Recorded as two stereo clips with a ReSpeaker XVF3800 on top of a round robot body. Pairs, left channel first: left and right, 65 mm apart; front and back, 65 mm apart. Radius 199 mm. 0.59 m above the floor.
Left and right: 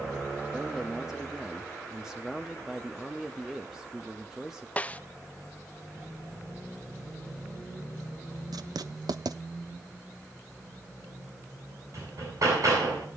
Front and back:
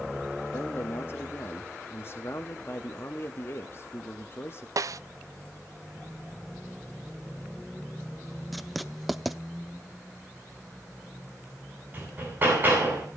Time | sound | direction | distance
0.5 | a man speaking | 10° right | 1.2 m
4.8 | a snare drum | 155° left | 0.6 m
8.5 | writing | 90° right | 0.7 m
11.9 | hammering | 125° right | 7 m